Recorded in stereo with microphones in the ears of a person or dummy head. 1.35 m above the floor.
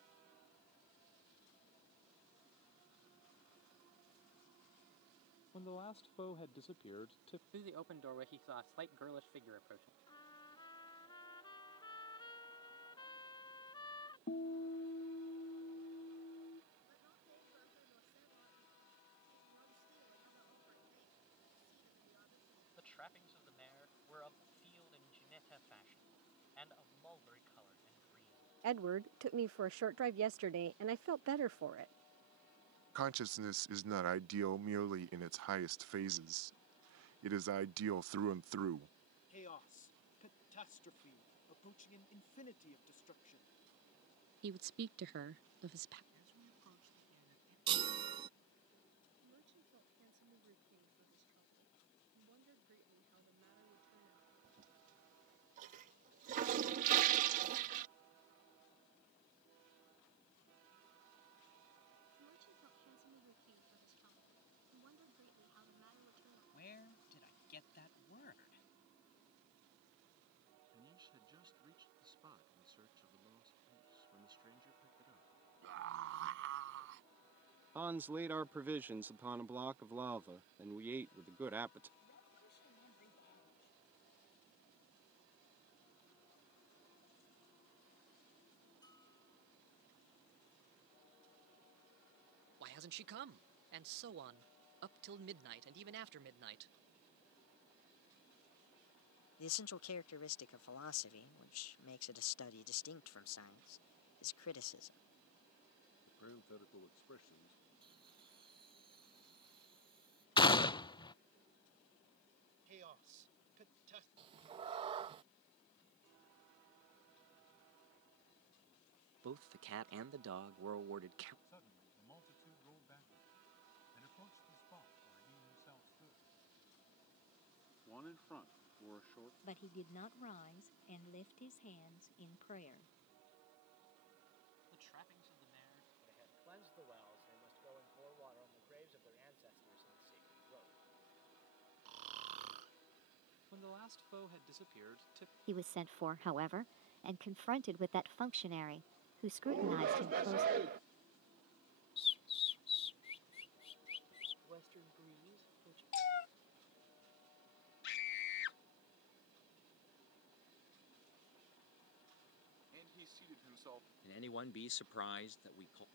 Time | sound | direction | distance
5.5 | a man speaking | 30° left (ahead or behind) | ?
7.5 | a man speaking | 75° right (ahead or behind) | ?
10.1 | a trumpet | 25° left (ahead or behind) | ?
14.3 | a guitar | 45° left (ahead or behind) | ?
16.9 | a woman speaking | 90° right | ?
22.8 | a man speaking | 5° left (ahead or behind) | ?
28.6 | a woman speaking | 70° right (ahead or behind) | ?
33.0 | a man speaking | 80° right | ?
39.3 | a man speaking | 40° left (ahead or behind) | ?
44.4 | a woman speaking | 50° right (ahead or behind) | ?
46.1 | a man speaking | 80° right | ?
47.7 | a chime | 25° right (ahead or behind) | ?
49.2 | a woman speaking | 60° right (ahead or behind) | ?
54.4 | a toilet flushing | 45° right (ahead or behind) | ?
62.2 | a woman speaking | 90° right | ?
66.5 | a man speaking | 55° left (ahead or behind) | ?
70.7 | a man speaking | 20° right (ahead or behind) | ?
75.6 | a scream | 65° right (ahead or behind) | ?
77.8 | a man speaking | 5° right (ahead or behind) | ?
82.0 | a woman speaking | 55° left (ahead or behind) | ?
88.8 | a bell | 20° left (ahead or behind) | ?
92.6 | a man speaking | 55° right (ahead or behind) | ?
99.4 | a man speaking | 85° left | ?
106.1 | a man speaking | 75° left (ahead or behind) | ?
107.8 | laughter | 25° right (ahead or behind) | ?
110.4 | a gunshot | 25° left (ahead or behind) | ?
112.7 | a man speaking | 40° right (ahead or behind) | ?
114.2 | a cat meowing | 30° right (ahead or behind) | ?
119.2 | a man speaking | 70° right (ahead or behind) | ?
121.5 | a man speaking | 15° left (ahead or behind) | ?
127.8 | a man speaking | 10° left (ahead or behind) | ?
129.4 | a woman speaking | 40° left (ahead or behind) | ?
134.7 | a man speaking | 85° right | ?
136.0 | a man speaking | 10° right (ahead or behind) | ?
141.8 | snoring | 35° right (ahead or behind) | ?
143.5 | a man speaking | 75° right (ahead or behind) | ?
145.5 | a woman speaking | 40° right (ahead or behind) | ?
149.4 | a shout | 50° right (ahead or behind) | ?
152.0 | a bird | 35° left (ahead or behind) | ?
154.4 | a woman speaking | 30° right (ahead or behind) | ?
155.9 | a cat meowing | 50° left (ahead or behind) | ?
157.8 | a scream | 65° left (ahead or behind) | ?
162.7 | a man speaking | 20° right (ahead or behind) | ?
164.0 | a man speaking | 55° left (ahead or behind) | ?